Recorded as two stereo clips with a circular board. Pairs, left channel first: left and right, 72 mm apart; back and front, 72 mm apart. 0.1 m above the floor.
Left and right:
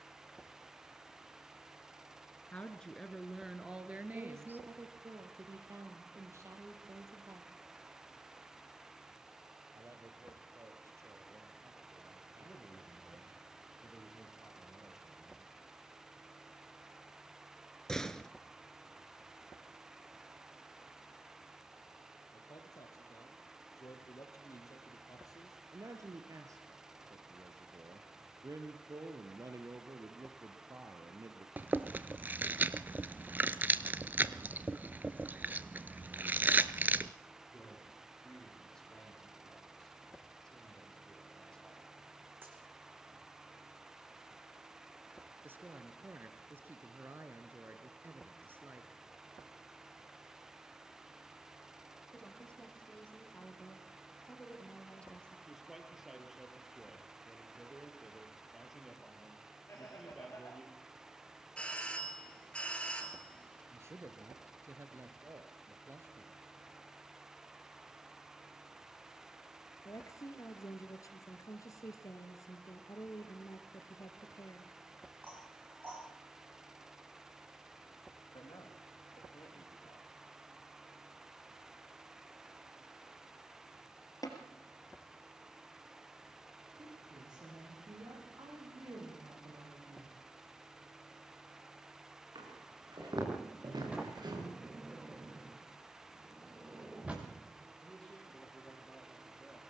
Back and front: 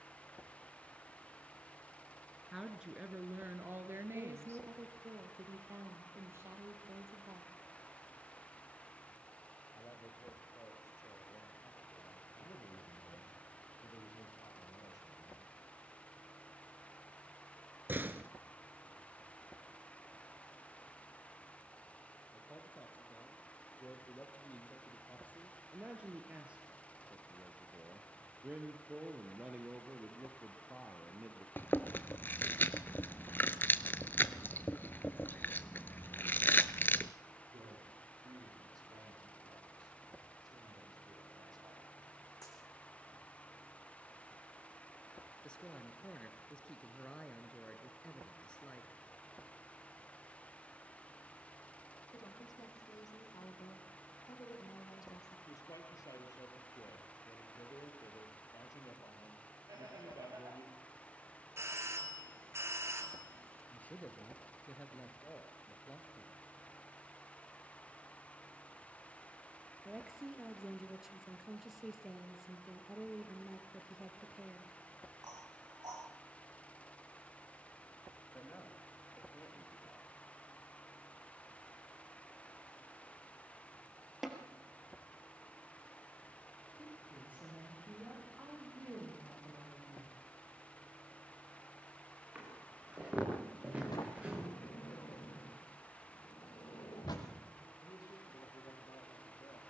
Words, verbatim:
How did you ever learn all their names? There was no other tool to be found in the shadowy plains of Bach. I love they put quotes to one couple. I wouldn't even know it. Because it was more popular. I called the taxi cab, drove direct to the executive offices. Imagine the asshole, said the local boy, brimful and running over with liquid fire amid the The squaw in the corner was keeping her eye on George with evident dislike. The doctor slept closely an hour ago, probably an hour right after. She was quite beside herself with joy, running hither and thither, mounting up on him, looking about her. I should have liked to have left off the flushing. Alexei Alexandrovich was unconsciously saying something utterly unlike what he had prepared. But no, it can't be that. Thank you, Sophia. I really like the way you look. Who was she? The one who ran about like a dog.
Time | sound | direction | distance
2.5 | a woman speaking | 75° left | 1.2 m
4.1 | a woman speaking | 45° right | 2.5 m
9.8 | a man speaking | 135° right | 2.5 m
12.4 | a man speaking | 170° right | 2.5 m
17.9 | a door slam | 15° left | 0.8 m
22.3 | a man speaking | 115° left | 3 m
25.7 | a man speaking | 70° right | 1.8 m
31.6 | chewing | 140° right | 0.6 m
37.5 | a man speaking | 10° left | 5 m
42.4 | a dropped coin | 150° right | 3.5 m
45.4 | a woman speaking | 120° right | 1.2 m
52.1 | a woman speaking | 165° left | 4.5 m
55.5 | a man speaking | 175° right | 3 m
59.7 | laughter | 35° left | 7.5 m
61.6 | a doorbell | 25° left | 2.5 m
63.7 | a man speaking | 120° right | 1.7 m
69.8 | a woman speaking | 85° left | 1.6 m
75.2 | knocking | 25° right | 8 m
78.3 | a man speaking | 110° left | 5 m
84.2 | tapping | 85° left | 2.5 m
86.8 | a woman speaking | 65° right | 7.5 m
92.3 | footsteps | 70° right | 7 m
93.9 | a sliding door | 165° right | 4 m
97.8 | a man speaking | 170° left | 3.5 m